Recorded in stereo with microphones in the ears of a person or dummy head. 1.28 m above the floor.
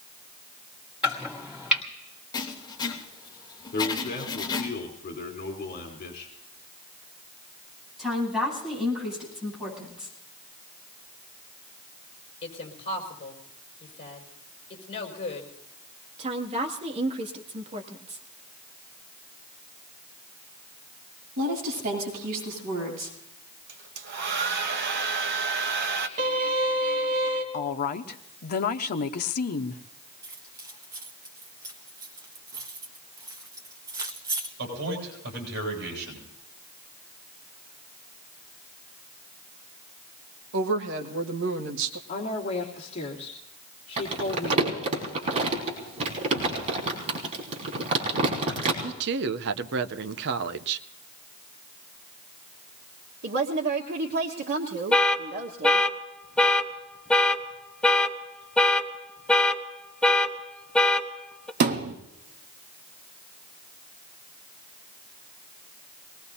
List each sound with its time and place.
1.0 s chopping: 5° right (ahead or behind), 1.7 m
2.3 s writing: 25° left (ahead or behind), 3 m
3.7 s a man speaking: 50° left (ahead or behind), 4 m
8.0 s a woman speaking: 5° right (ahead or behind), 10 m
12.4 s a woman speaking: 35° left (ahead or behind), 5.5 m
16.2 s a woman speaking: 35° right (ahead or behind), 2.5 m
21.4 s a woman speaking: 45° right (ahead or behind), 10 m
23.7 s a hair dryer: 60° right (ahead or behind), 1.1 m
26.2 s a violin: 40° right (ahead or behind), 3.5 m
27.5 s a woman speaking: 50° left (ahead or behind), 1.0 m
30.2 s keys jangling: 15° right (ahead or behind), 0.7 m
34.6 s a man speaking: 60° right (ahead or behind), 8.5 m
40.5 s a woman speaking: 70° right (ahead or behind), 1.9 m
42.1 s a woman speaking: 40° left (ahead or behind), 3 m
44.0 s crumpling: 35° right (ahead or behind), 4.5 m
48.8 s a woman speaking: 50° right (ahead or behind), 0.6 m
53.2 s a woman speaking: 55° right (ahead or behind), 1.4 m
54.9 s an alarm: 5° left (ahead or behind), 1.2 m
61.6 s a thud: 45° right (ahead or behind), 0.8 m